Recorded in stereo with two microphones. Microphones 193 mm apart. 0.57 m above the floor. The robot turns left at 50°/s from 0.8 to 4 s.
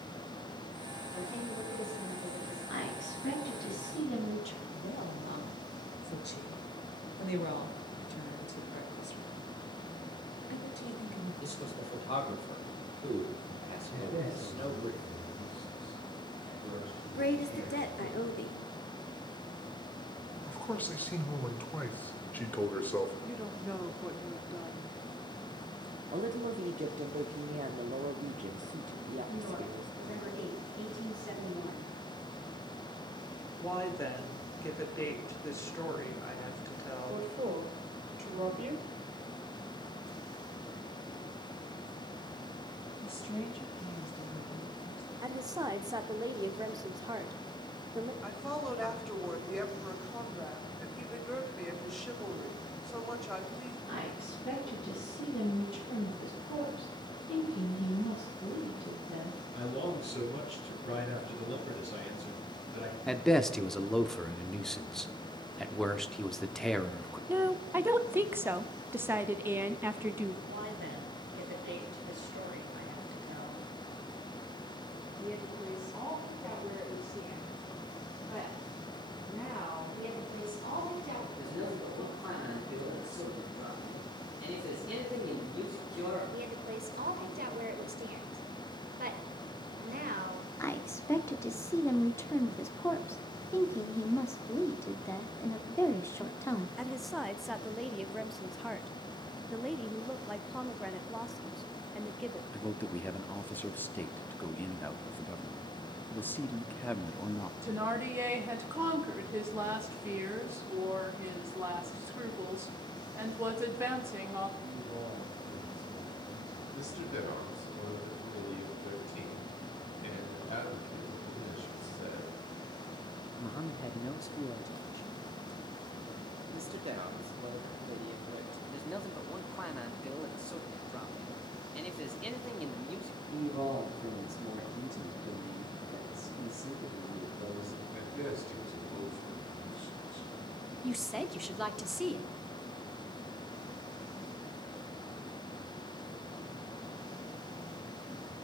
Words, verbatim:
I expected to see them return. They all hung, said she, when they were all returned to the breakfast room. And what do you think of this? Was the photographer who asked me this. No great. Great is the debt I owe thee. Of course, I've seen Roland twice, she told herself. You don't know what you have done. A little of Egypt and Bohemia and the lower regions suited the atmosphere. November eighth, eighteen seventy-one. Why then give a date to this story I have to tell? What for? To rob you? The stranger hands the weapon. At his side sat the lady of Remsen's heart. The I followed afterward the Emperor Conrad, and he begirt me of his chivalry. So much I pleased. I expected to see them return with his corpse, thinking he must bleed to death. I longed so much to ride after the leopardess, I answered, that I... At best, he was a loafer and a nuisance. At worst, he was the terror of... No, I don't think so, decided Anne after due. Why then give a date to the story I have to tell? We had to place all the doubt where it was seen. But now we have to place all the doubt. There's nothing but one plan below the silver drum. And if there's anything in you secure... We had to place all the doubt where it would stand. But now I expected to see them return with his corpse, thinking he must bleed to death in a very short time. At his side sat the lady of Remsen's heart, the lady who looked like pomegranate blossoms, and the gibbet. I vote that we have an officer of state to go in and out of the government, with a seat in the cabinet or not. Thénardier had conquered his last fears, or his last scruples, and was advancing off. Mister Denars, one of the Louis the thirteenth, and advocate of the mission, said, Muhammad had no school education. Mister Denars, one of the Louis the thirteenth, there's nothing but one quinine pill and a certain drum. And if there's anything in the music... We evolved from its more intimate domain that specifically opposed. At best, he was a loafer. You said you should like to see it.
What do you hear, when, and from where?
1.1 s a woman speaking: 175° left, 5.5 m; by 2.6 s 105° left, 5.5 m
2.7 s a woman speaking: 100° left, 5 m; by 4.6 s 35° left, 5 m
4.7 s a woman speaking: 60° left (ahead or behind), 1.9 m
11.4 s a man speaking: 30° left (ahead or behind), 3 m
13.9 s a man speaking: 5° left (ahead or behind), 5.5 m
17.1 s a woman speaking: 60° left (ahead or behind), 1.4 m
20.4 s a man speaking: 10° left (ahead or behind), 1.5 m
23.2 s a woman speaking: 5° left (ahead or behind), 1.1 m
26.1 s a woman speaking: 40° right (ahead or behind), 1.0 m
29.3 s a woman speaking: 20° left (ahead or behind), 5.5 m
33.6 s a woman speaking: 15° left (ahead or behind), 2.0 m
37.1 s a woman speaking: 35° right (ahead or behind), 2.5 m
43.0 s a woman speaking: 30° left (ahead or behind), 3 m
45.2 s a woman speaking: 20° right (ahead or behind), 1.0 m
48.2 s a woman speaking: centre (ahead or behind), 2.5 m
53.9 s a woman speaking: 30° left (ahead or behind), 7 m
59.5 s a man speaking: 35° left (ahead or behind), 6 m
63.1 s a man speaking: centre (ahead or behind), 0.8 m
67.3 s a woman speaking: 10° right (ahead or behind), 0.6 m
70.5 s a woman speaking: 70° right (ahead or behind), 3 m
75.2 s a woman speaking: 15° left (ahead or behind), 5 m
79.9 s a woman speaking: 45° left (ahead or behind), 4.5 m
81.4 s a man speaking: 20° left (ahead or behind), 6 m
86.3 s a woman speaking: 50° right (ahead or behind), 1.9 m
90.6 s a woman speaking: 15° left (ahead or behind), 1.0 m
96.8 s a woman speaking: centre (ahead or behind), 0.6 m
102.5 s a man speaking: 10° left (ahead or behind), 0.6 m
107.6 s a woman speaking: 15° right (ahead or behind), 1.8 m
114.6 s a man speaking: 10° right (ahead or behind), 3.5 m
116.7 s a man speaking: 35° left (ahead or behind), 3.5 m
123.4 s a man speaking: 15° left (ahead or behind), 0.6 m
126.5 s a man speaking: 30° right (ahead or behind), 1.4 m
128.7 s a man speaking: 5° left (ahead or behind), 0.9 m
133.3 s a man speaking: 30° left (ahead or behind), 7 m
137.9 s a man speaking: 5° left (ahead or behind), 4.5 m
140.8 s a woman speaking: centre (ahead or behind), 0.9 m